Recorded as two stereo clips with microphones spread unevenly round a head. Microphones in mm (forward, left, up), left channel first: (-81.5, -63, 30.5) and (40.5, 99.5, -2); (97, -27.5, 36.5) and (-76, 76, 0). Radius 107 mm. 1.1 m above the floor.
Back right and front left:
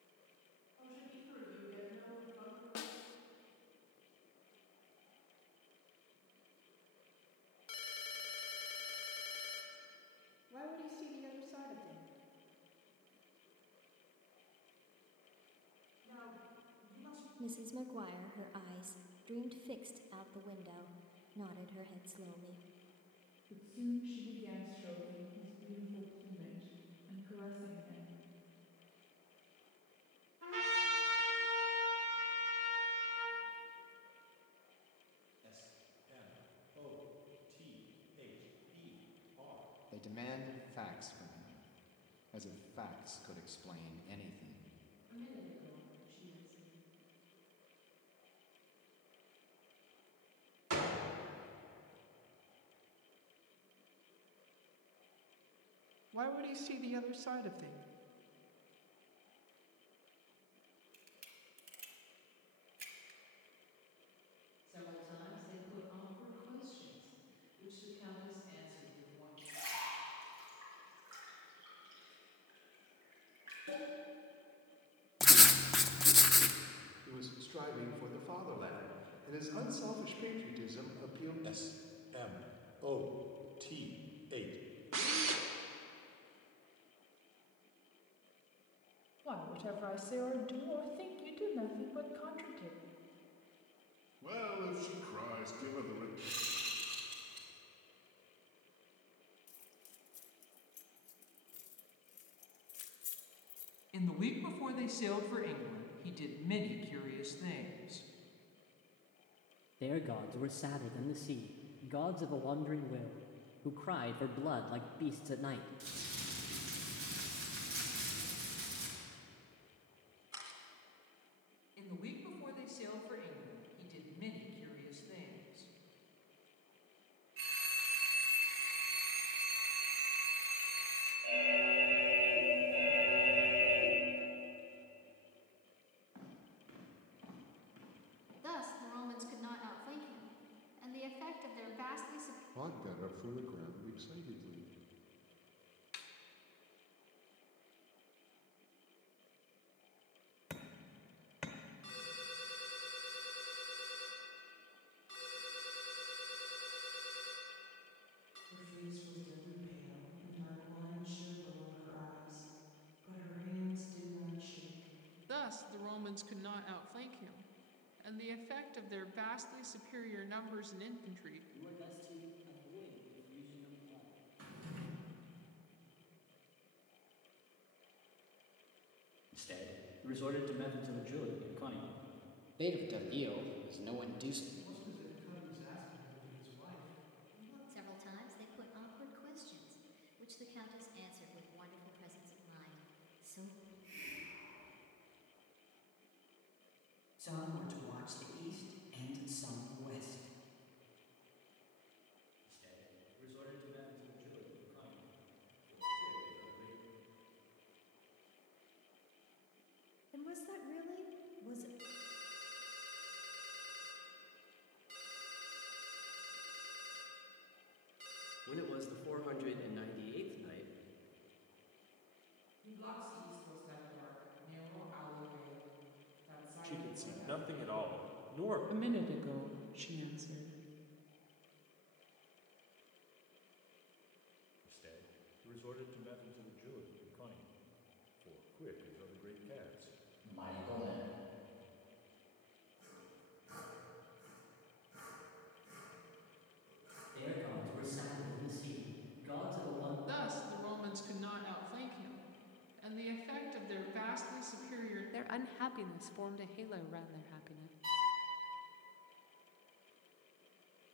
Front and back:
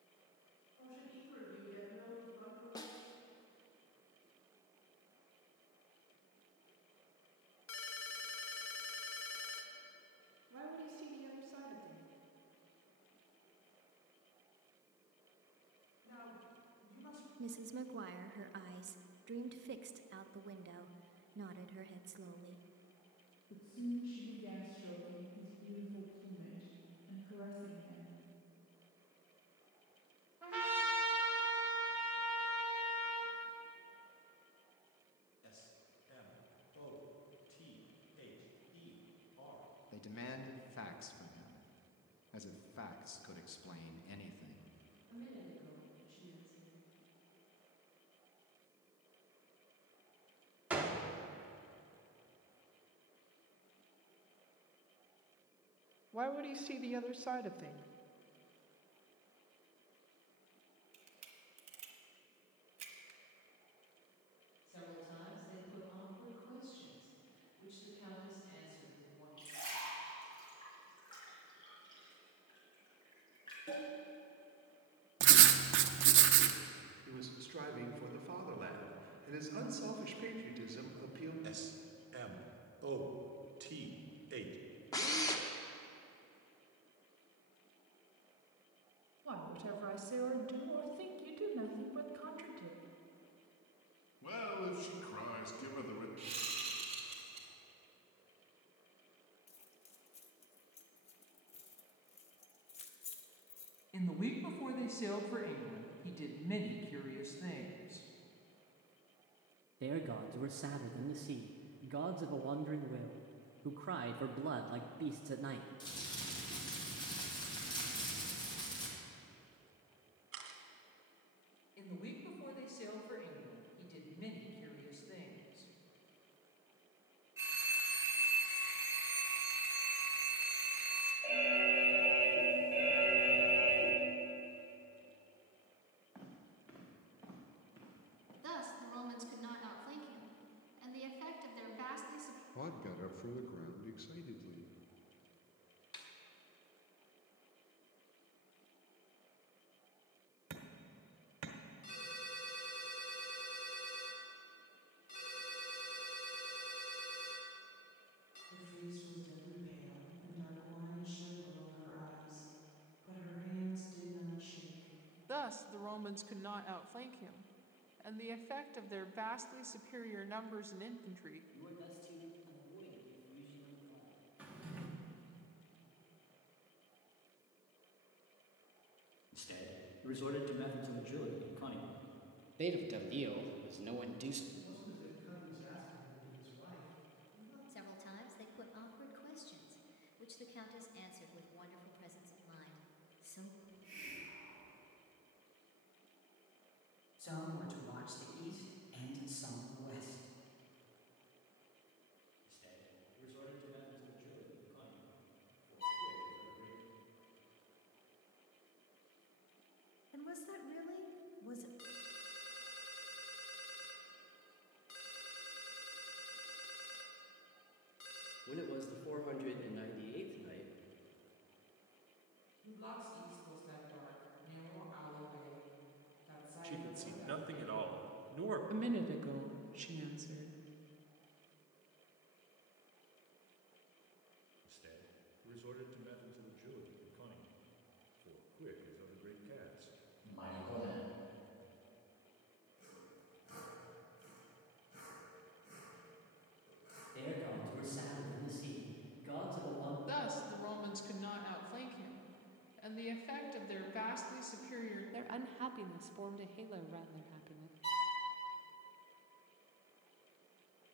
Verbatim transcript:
Why don't you see the other side of it? Now, you must... Missus McGuire, her eyes, dreamed fixed out the window, nodded her head slowly. But soon she began stroking his beautiful plumage and caressing him. S M O T H E R. They demanded facts from him, as if facts could explain anything. A minute ago, she answered. Why would he see the other side of things? Several times they put awkward questions, which the Countess answered with one. He was striving for the fatherland, and his unselfish patriotism appealed. S M O T H. Why, whatever I say or do or think, you do nothing but contradict. Well, if she cries, give her the ring. In the week before they sailed for England, he did many curious things. Their gods were savage on the sea, gods of a wandering will, who cried for blood like beasts at night. In the week before they sailed for England, he did many curious things. Thus, the Romans could not outflank him, and the effect of their vastly... Hogg got up from the ground excitedly. Her face was deadly pale, and dark lines showed below her eyes, but her hands did not shake. Thus the Romans could not outflank him, and the effect of their vastly superior numbers in infantry. You are destitute and a wind if usually fall. Instead, he resorted to methods of agility and cunning. The fate of Delisle was no inducement. Several times they put awkward questions, which the Countess answered with wonderful presence of mind. So... Some were to watch the east and some the west. Instead, he resorted to methods of agility and cunning. And was that really? Was it... When it was the four hundred ninety-eighth night, Lots east was that dark, narrow alleyway. That she could see nothing at all, nor... A minute ago, she answered. Instead, he resorted to methods of agility and cunning, for quick as other great cats. Mighty go then. Their gods were savage in the sea, gods of a one. Thus, the Romans could not outflank him, and the effect of their vastly superior... Their unhappiness formed a halo around their happiness.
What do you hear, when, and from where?
0.8 s a woman speaking: 65° right, 4.5 m
2.8 s a snare drum: 110° right, 0.6 m
7.7 s a ringtone: 60° right, 0.7 m
10.5 s a woman speaking: 135° left, 2 m
16.0 s a woman speaking: 15° right, 3 m
17.4 s a woman speaking: 115° left, 0.7 m
23.5 s a woman speaking: 30° right, 1.8 m
30.4 s a trumpet: 70° left, 3 m
35.4 s a man speaking: 5° right, 1.7 m
39.9 s a man speaking: 55° right, 0.9 m
45.1 s a woman speaking: 10° left, 4.5 m
50.7 s a gunshot: 60° left, 1.2 m
56.1 s a woman speaking: 65° left, 0.6 m
60.9 s a camera shutter: 90° left, 1.3 m
64.7 s a woman speaking: 40° right, 4 m
69.4 s a splash: 35° left, 4 m
75.2 s writing: 140° left, 0.7 m
77.1 s a man speaking: 115° left, 1.7 m
81.4 s a man speaking: 115° left, 1.3 m
84.9 s a drill: 30° left, 0.8 m
89.2 s a woman speaking: 145° left, 1.1 m
94.2 s a man speaking: 20° right, 1.6 m
96.2 s a whoosh: 85° left, 2 m
99.5 s keys jangling: 80° right, 0.5 m
103.9 s a woman speaking: 110° right, 1.1 m
109.8 s a man speaking: 175° left, 0.5 m
115.8 s crumpling: 40° left, 1.9 m
120.3 s a camera shutter: 130° left, 1.7 m
121.8 s a woman speaking: 80° right, 1.8 m
127.4 s a phone ringing: 70° left, 1.7 m
131.2 s an alarm: 55° left, 4 m
136.2 s footsteps: 55° left, 4.5 m; by 138.3 s 30° left, 5 m
138.4 s a woman speaking: 135° left, 1.9 m
142.6 s a man speaking: 5° left, 0.8 m
145.9 s a snare drum: 95° right, 0.8 m
150.5 s hammering: 150° left, 1.0 m
151.8 s a ringtone: 15° left, 4.5 m
158.5 s a woman speaking: 10° right, 4.5 m
165.3 s a woman speaking: 75° left, 0.5 m
171.5 s a man speaking: 50° right, 2 m
174.4 s a drawer: 65° left, 1.3 m
179.3 s a man speaking: 40° right, 1.7 m
182.6 s a man speaking: 110° left, 1.0 m
184.5 s a man speaking: 70° right, 4.5 m
187.7 s a woman speaking: 10° left, 1.3 m
193.6 s a hiss: 65° left, 3 m
197.2 s a man speaking: 70° right, 2.5 m
202.4 s a man speaking: 25° left, 4 m
205.8 s a violin: 10° left, 4.5 m
210.1 s a woman speaking: 65° right, 0.9 m
211.8 s a ringtone: 5° right, 1.5 m
218.5 s a man speaking: 90° right, 1.0 m
222.6 s a woman speaking: straight ahead, 4.5 m
226.6 s a man speaking: 125° left, 0.9 m
228.7 s a woman speaking: 105° left, 1.1 m
234.7 s a man speaking: 150° left, 1.0 m
240.2 s a man speaking: 10° right, 4 m
242.8 s sawing: 10° left, 4.5 m
247.1 s a man speaking: 20° left, 4.5 m
250.1 s a woman speaking: 20° left, 1.4 m
255.1 s a woman speaking: 165° right, 0.6 m
257.8 s a violin: 25° left, 3 m